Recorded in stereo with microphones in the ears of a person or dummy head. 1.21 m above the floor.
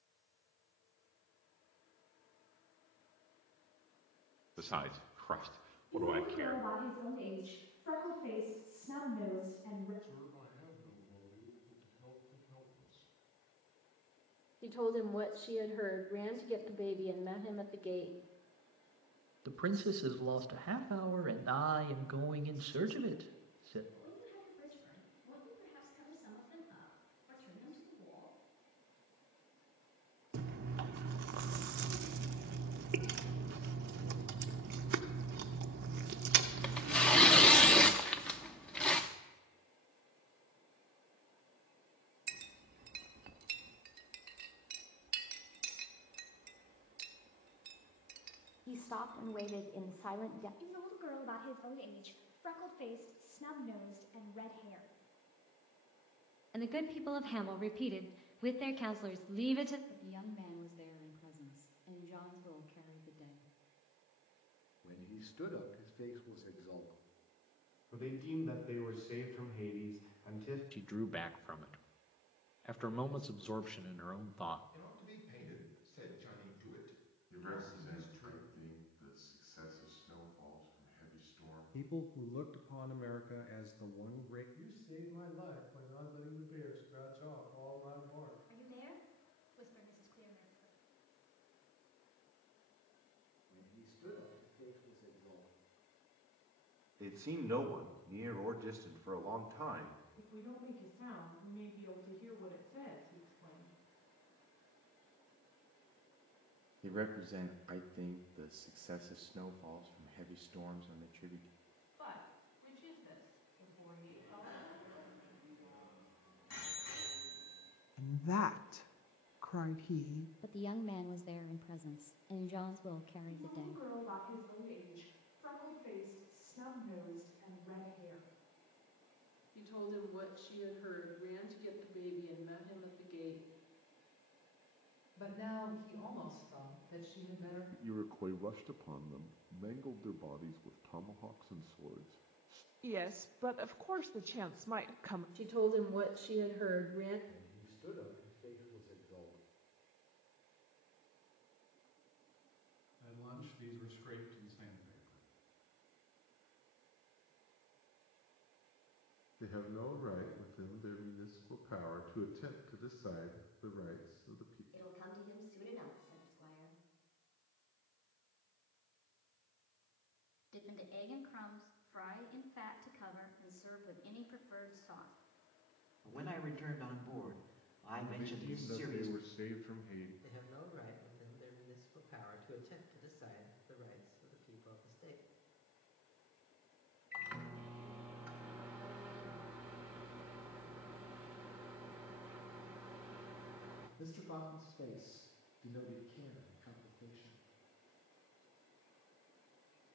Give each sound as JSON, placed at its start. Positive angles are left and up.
{"t": 4.6, "sound": "a man speaking", "side_deg": 0, "distance_m": 0.9}
{"t": 5.9, "sound": "a woman speaking", "side_deg": 70, "distance_m": 7.0}
{"t": 10.0, "sound": "a man speaking", "side_deg": 35, "distance_m": 5.5}
{"t": 14.6, "sound": "a woman speaking", "side_deg": 5, "distance_m": 1.4}
{"t": 19.4, "sound": "a man speaking", "side_deg": -70, "distance_m": 1.1}
{"t": 23.9, "sound": "a woman speaking", "side_deg": 40, "distance_m": 8.5}
{"t": 30.3, "sound": "chewing", "side_deg": -50, "distance_m": 0.6}
{"t": 36.5, "sound": "tearing paper", "side_deg": 5, "distance_m": 0.7}
{"t": 42.3, "sound": "a clink", "side_deg": -45, "distance_m": 0.8}
{"t": 48.7, "sound": "a woman speaking", "side_deg": 5, "distance_m": 1.2}
{"t": 50.6, "sound": "a woman speaking", "side_deg": 30, "distance_m": 2.5}
{"t": 56.5, "sound": "a woman speaking", "side_deg": 0, "distance_m": 1.2}
{"t": 59.9, "sound": "a woman speaking", "side_deg": 35, "distance_m": 1.9}
{"t": 64.8, "sound": "a man speaking", "side_deg": 65, "distance_m": 1.7}
{"t": 67.9, "sound": "a man speaking", "side_deg": 30, "distance_m": 3.5}
{"t": 70.7, "sound": "a man speaking", "side_deg": 5, "distance_m": 0.8}
{"t": 74.7, "sound": "a man speaking", "side_deg": 55, "distance_m": 6.0}
{"t": 77.3, "sound": "a man speaking", "side_deg": 80, "distance_m": 6.5}
{"t": 81.7, "sound": "a man speaking", "side_deg": 50, "distance_m": 0.9}
{"t": 84.5, "sound": "a man speaking", "side_deg": 35, "distance_m": 6.0}
{"t": 88.5, "sound": "a woman speaking", "side_deg": 15, "distance_m": 4.0}
{"t": 93.5, "sound": "a man speaking", "side_deg": 80, "distance_m": 8.5}
{"t": 97.0, "sound": "a man speaking", "side_deg": -15, "distance_m": 1.8}
{"t": 100.2, "sound": "a woman speaking", "side_deg": 65, "distance_m": 9.5}
{"t": 106.8, "sound": "a man speaking", "side_deg": -25, "distance_m": 0.9}
{"t": 112.0, "sound": "a woman speaking", "side_deg": 70, "distance_m": 5.5}
{"t": 114.1, "sound": "a bicycle bell", "side_deg": 70, "distance_m": 6.0}
{"t": 118.0, "sound": "a woman speaking", "side_deg": 75, "distance_m": 0.7}
{"t": 120.4, "sound": "a woman speaking", "side_deg": 25, "distance_m": 0.6}
{"t": 123.3, "sound": "a woman speaking", "side_deg": 85, "distance_m": 6.0}
{"t": 129.6, "sound": "a woman speaking", "side_deg": 75, "distance_m": 3.0}
{"t": 135.2, "sound": "a woman speaking", "side_deg": 65, "distance_m": 5.5}
{"t": 137.7, "sound": "a man speaking", "side_deg": -15, "distance_m": 0.5}
{"t": 142.8, "sound": "a woman speaking", "side_deg": -10, "distance_m": 0.5}
{"t": 145.3, "sound": "a woman speaking", "side_deg": -30, "distance_m": 0.9}
{"t": 147.3, "sound": "a man speaking", "side_deg": 35, "distance_m": 4.5}
{"t": 153.0, "sound": "a man speaking", "side_deg": 25, "distance_m": 5.0}
{"t": 159.4, "sound": "a man speaking", "side_deg": 65, "distance_m": 1.4}
{"t": 164.7, "sound": "a woman speaking", "side_deg": 65, "distance_m": 5.0}
{"t": 170.5, "sound": "a woman speaking", "side_deg": 75, "distance_m": 2.0}
{"t": 176.0, "sound": "a man speaking", "side_deg": 5, "distance_m": 3.0}
{"t": 178.1, "sound": "a man speaking", "side_deg": 50, "distance_m": 1.4}
{"t": 180.2, "sound": "a man speaking", "side_deg": 35, "distance_m": 3.5}
{"t": 187.1, "sound": "a microwave", "side_deg": -10, "distance_m": 1.0}
{"t": 194.0, "sound": "a man speaking", "side_deg": 60, "distance_m": 2.5}